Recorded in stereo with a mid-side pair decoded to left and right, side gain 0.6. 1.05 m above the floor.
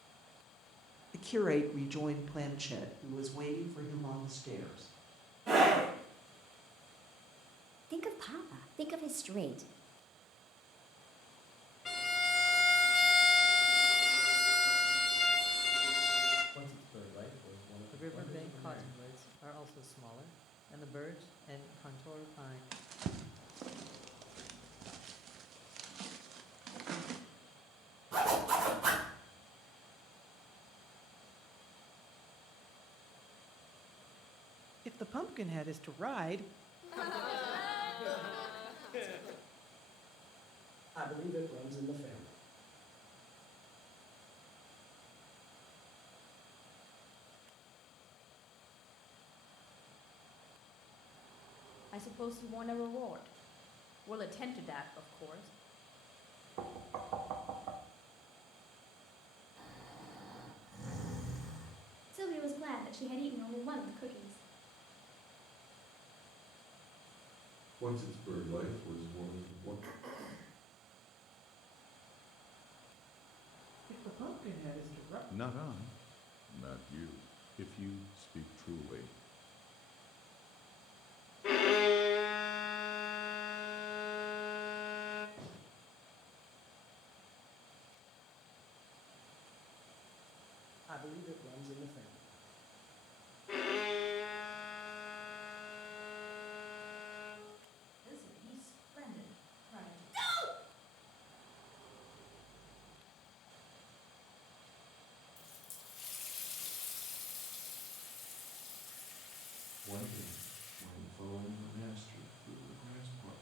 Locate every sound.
1.1 s a woman speaking: 20° left, 0.8 m; by 4.9 s 30° right, 2.5 m
5.5 s a scream: 45° right, 4 m
7.9 s a woman speaking: 35° right, 0.7 m
11.8 s a violin: 25° left, 1.1 m
16.5 s a man speaking: 55° left, 1.7 m
17.9 s a man speaking: 5° left, 0.9 m
22.7 s a drawer: 50° right, 0.6 m
28.1 s a zipper: 60° right, 3.5 m
34.9 s a man speaking: 20° right, 0.5 m
36.8 s laughter: 60° left, 0.6 m
41.0 s a man speaking: 20° right, 3 m
51.9 s a woman speaking: 45° left, 1.0 m
56.6 s knocking: 65° right, 0.9 m
59.6 s snoring: 35° right, 3.5 m
62.1 s a woman speaking: 30° right, 1.8 m
67.8 s a man speaking: 45° right, 3 m
69.8 s throat clearing: 55° right, 1.6 m
73.9 s a man speaking: 70° right, 1.0 m
75.3 s a man speaking: 40° left, 0.5 m
81.4 s a violin: 55° left, 0.6 m
85.4 s a gunshot: 25° right, 3.5 m
90.9 s a man speaking: 10° right, 1.0 m
93.5 s a violin: 40° left, 0.5 m
98.0 s a woman speaking: 10° right, 3 m
100.1 s a shout: 5° right, 2.5 m
105.4 s a running tap: 45° left, 1.3 m
109.8 s a man speaking: 65° right, 2.5 m